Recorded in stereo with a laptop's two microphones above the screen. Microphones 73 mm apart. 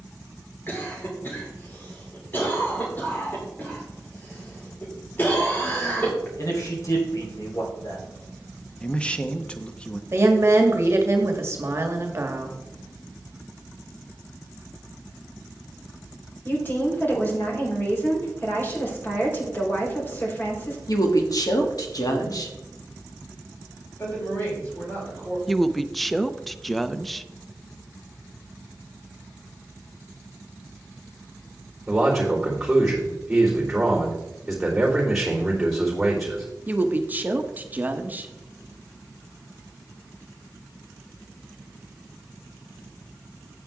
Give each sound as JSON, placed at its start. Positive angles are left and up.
{"t": 0.7, "sound": "a cough", "side_deg": 30, "distance_m": 2.5}
{"t": 6.4, "sound": "a man speaking", "side_deg": 50, "distance_m": 4.0}
{"t": 8.8, "sound": "a man speaking", "side_deg": 15, "distance_m": 0.9}
{"t": 10.1, "sound": "a woman speaking", "side_deg": -35, "distance_m": 1.5}
{"t": 16.4, "sound": "a woman speaking", "side_deg": 25, "distance_m": 4.0}
{"t": 20.9, "sound": "a woman speaking", "side_deg": 55, "distance_m": 1.5}
{"t": 24.0, "sound": "a woman speaking", "side_deg": 35, "distance_m": 3.5}
{"t": 25.5, "sound": "a woman speaking", "side_deg": 0, "distance_m": 0.7}
{"t": 31.9, "sound": "a man speaking", "side_deg": 0, "distance_m": 3.0}
{"t": 36.7, "sound": "a woman speaking", "side_deg": -25, "distance_m": 1.1}